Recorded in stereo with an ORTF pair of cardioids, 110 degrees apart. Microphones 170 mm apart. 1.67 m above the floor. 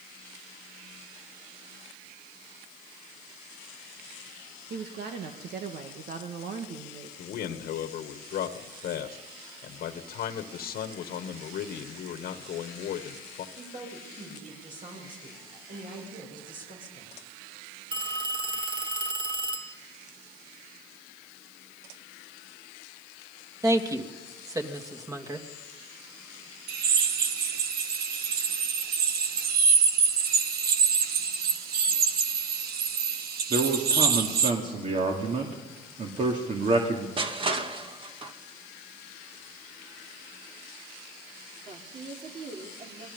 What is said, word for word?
He was glad enough to get away without an alarm being raised. The wind, however, was dropping fast, and by the time that the sun was on the meridian, we were not going more than five. He felt a heat of dishonesty, and the idea was disgusting. Thank you, said Missus Munger. There was common sense in the argument, and Thurston recognized. He is abused and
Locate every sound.
4.7 s a woman speaking: 60° right, 1.8 m
7.2 s a man speaking: 60° left, 1.6 m
13.6 s a woman speaking: 55° right, 7 m
17.9 s a phone ringing: 30° right, 1.8 m
23.6 s a woman speaking: 20° right, 2.5 m
26.7 s a drill: 65° right, 1.9 m
33.5 s a man speaking: 45° right, 3 m
37.2 s crushing: 30° right, 1.9 m
41.6 s a woman speaking: 40° right, 4 m